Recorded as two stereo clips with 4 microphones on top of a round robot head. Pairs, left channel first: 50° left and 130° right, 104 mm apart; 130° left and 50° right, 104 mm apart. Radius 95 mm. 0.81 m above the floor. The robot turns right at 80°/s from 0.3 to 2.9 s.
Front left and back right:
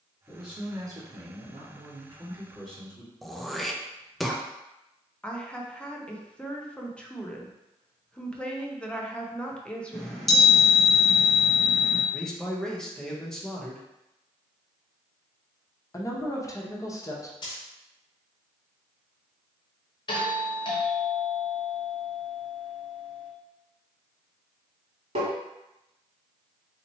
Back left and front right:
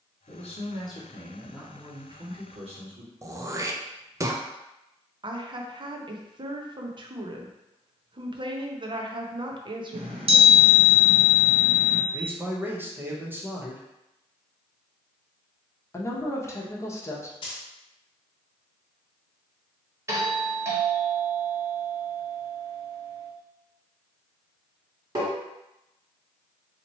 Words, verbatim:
It was soon ascertained that not more than twenty persons would. I have had a third from Turin, complaining that I have not answered before. Race by race they have been slaughtered. A number of technical steps.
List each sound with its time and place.
0.3 s a man speaking: 130° left, 1.9 m; by 3.1 s 20° right, 1.9 m
3.2 s throat clearing: 45° right, 0.6 m
5.2 s a woman speaking: 30° right, 0.7 m
9.9 s a chime: 40° right, 1.3 m
12.1 s a man speaking: 30° right, 1.0 m
15.9 s a woman speaking: 90° left, 1.0 m
17.4 s a dropped coin: 90° left, 0.7 m
20.1 s a doorbell: 10° left, 1.6 m
25.1 s tapping: 100° right, 1.3 m